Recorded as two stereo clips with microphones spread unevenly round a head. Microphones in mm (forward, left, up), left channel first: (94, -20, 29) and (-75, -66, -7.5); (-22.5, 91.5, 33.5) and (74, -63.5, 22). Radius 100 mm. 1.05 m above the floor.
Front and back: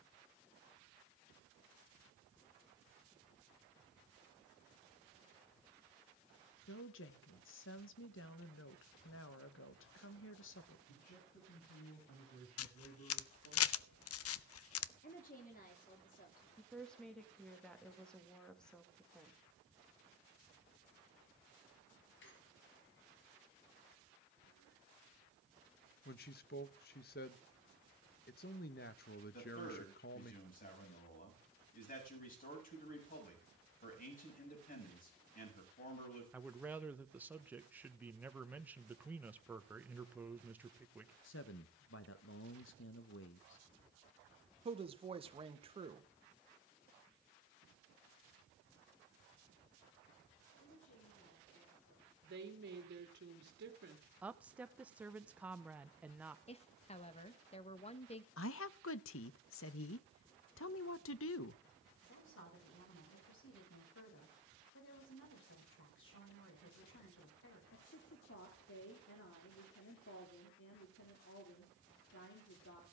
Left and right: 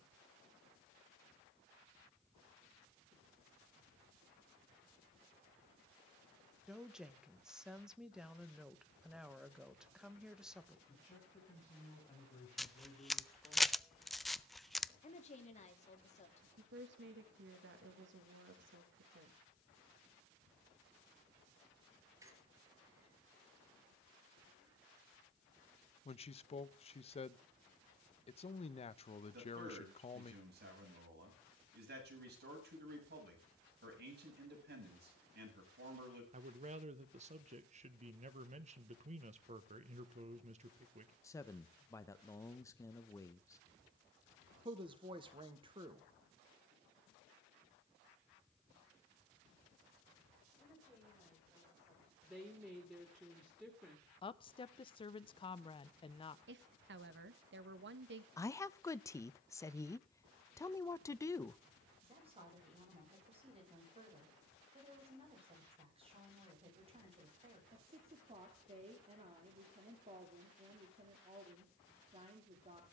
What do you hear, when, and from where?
6.7 s a woman speaking: 25° left, 1.1 m
10.9 s a man speaking: 55° left, 7 m
12.6 s a camera shutter: 30° left, 0.5 m
15.0 s a woman speaking: 70° left, 3 m
16.6 s a woman speaking: 75° right, 2 m
22.2 s a squeak: 15° left, 3 m
26.1 s a man speaking: 65° left, 0.7 m
29.3 s a man speaking: 25° right, 7 m
36.3 s a man speaking: 95° right, 1.0 m
41.2 s a man speaking: 45° left, 0.8 m
44.6 s a woman speaking: 120° right, 1.5 m
50.6 s a woman speaking: 40° left, 6.5 m
52.2 s a woman speaking: 140° right, 1.9 m
54.2 s a woman speaking: 150° left, 0.6 m
56.5 s a woman speaking: 45° right, 1.2 m
58.4 s a woman speaking: 45° left, 0.6 m
62.0 s a woman speaking: straight ahead, 7 m
67.7 s a woman speaking: straight ahead, 2.5 m